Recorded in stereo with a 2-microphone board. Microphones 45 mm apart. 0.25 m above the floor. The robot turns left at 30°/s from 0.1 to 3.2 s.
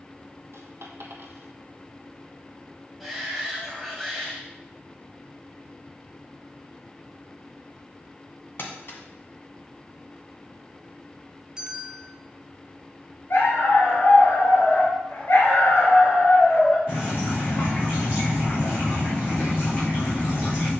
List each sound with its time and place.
0.5 s a dropped coin: 75° right (ahead or behind), 1.4 m; by 1.5 s 45° right (ahead or behind), 1.4 m
3.0 s a shout: centre (ahead or behind), 1.2 m; by 4.4 s 5° left (ahead or behind), 1.2 m
8.6 s crumpling: 55° left (ahead or behind), 1.5 m
11.6 s a bell: 15° right (ahead or behind), 1.0 m
13.3 s a dog barking: 65° left (ahead or behind), 2 m
16.9 s dripping: 55° left (ahead or behind), 4 m